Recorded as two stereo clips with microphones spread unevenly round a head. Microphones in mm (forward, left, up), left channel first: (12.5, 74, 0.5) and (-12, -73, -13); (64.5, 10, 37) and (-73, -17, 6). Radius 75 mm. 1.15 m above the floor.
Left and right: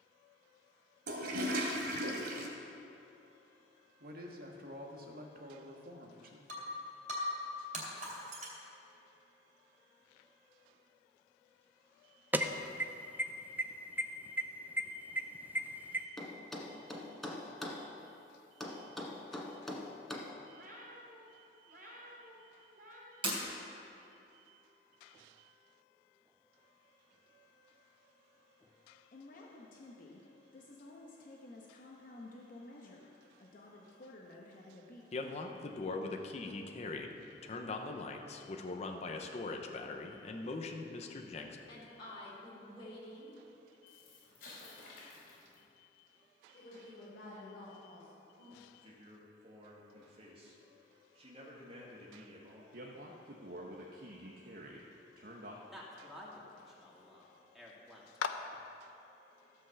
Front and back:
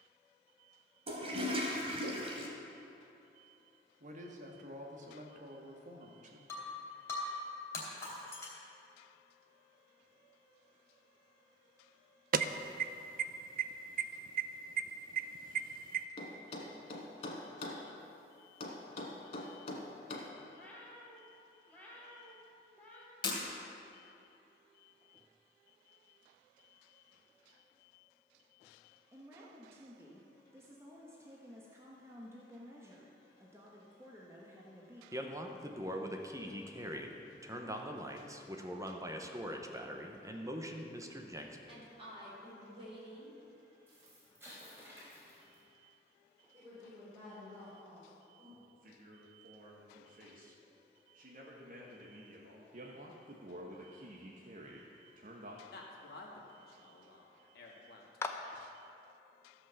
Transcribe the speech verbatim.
What is, after all, this electoral reform? Which in rapid T V, this is always taken as compound duple measure. A dotted quarter note having a beat. He unlocked the door with a key he carried, turned on the lights, which were run by a storage battery, and motioned Mister Jenks. And I've been waiting. It would be a bad law. Figure four in face. She never demanded a medium. He unlocked the door with a key he carried, turned on. That's what I would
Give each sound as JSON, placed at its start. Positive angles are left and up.
{"t": 1.1, "sound": "a toilet flushing", "azimuth_deg": -115, "distance_m": 1.8}
{"t": 4.0, "sound": "a man speaking", "azimuth_deg": -130, "distance_m": 1.6}
{"t": 6.5, "sound": "breaking glass", "azimuth_deg": -55, "distance_m": 2.5}
{"t": 12.3, "sound": "an alarm", "azimuth_deg": -175, "distance_m": 0.5}
{"t": 16.2, "sound": "a thud", "azimuth_deg": -5, "distance_m": 1.5}
{"t": 20.5, "sound": "a cat meowing", "azimuth_deg": -65, "distance_m": 3.0}
{"t": 23.2, "sound": "breaking glass", "azimuth_deg": -40, "distance_m": 3.0}
{"t": 29.1, "sound": "a woman speaking", "azimuth_deg": 115, "distance_m": 1.2}
{"t": 35.1, "sound": "a man speaking", "azimuth_deg": 130, "distance_m": 0.9}
{"t": 41.7, "sound": "a woman speaking", "azimuth_deg": 140, "distance_m": 4.0}
{"t": 43.9, "sound": "an explosion", "azimuth_deg": 115, "distance_m": 4.5}
{"t": 46.5, "sound": "a woman speaking", "azimuth_deg": 125, "distance_m": 5.0}
{"t": 48.7, "sound": "a man speaking", "azimuth_deg": -155, "distance_m": 2.0}
{"t": 52.7, "sound": "a man speaking", "azimuth_deg": -130, "distance_m": 1.0}
{"t": 55.7, "sound": "a man speaking", "azimuth_deg": -10, "distance_m": 2.0}
{"t": 58.2, "sound": "a clap", "azimuth_deg": 85, "distance_m": 0.7}